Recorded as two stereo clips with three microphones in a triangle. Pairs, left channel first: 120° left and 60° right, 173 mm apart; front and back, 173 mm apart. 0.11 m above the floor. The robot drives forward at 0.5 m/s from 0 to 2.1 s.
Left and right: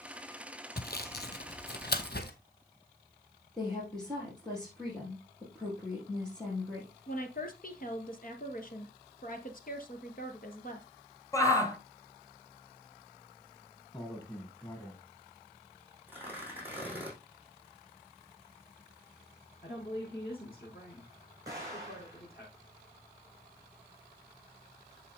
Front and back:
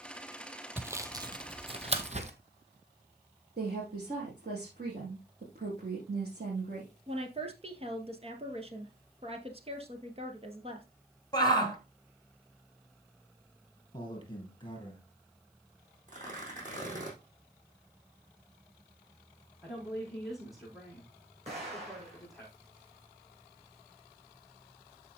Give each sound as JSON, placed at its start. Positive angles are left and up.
{"t": 0.8, "sound": "sawing", "azimuth_deg": 105, "distance_m": 1.0}
{"t": 3.6, "sound": "a woman speaking", "azimuth_deg": -155, "distance_m": 5.0}
{"t": 7.1, "sound": "a woman speaking", "azimuth_deg": 135, "distance_m": 1.9}
{"t": 11.3, "sound": "a shout", "azimuth_deg": 55, "distance_m": 2.0}
{"t": 13.9, "sound": "a man speaking", "azimuth_deg": 60, "distance_m": 3.0}
{"t": 16.1, "sound": "tearing paper", "azimuth_deg": -140, "distance_m": 4.0}
{"t": 19.6, "sound": "a woman speaking", "azimuth_deg": 90, "distance_m": 5.0}
{"t": 21.5, "sound": "an explosion", "azimuth_deg": -130, "distance_m": 6.0}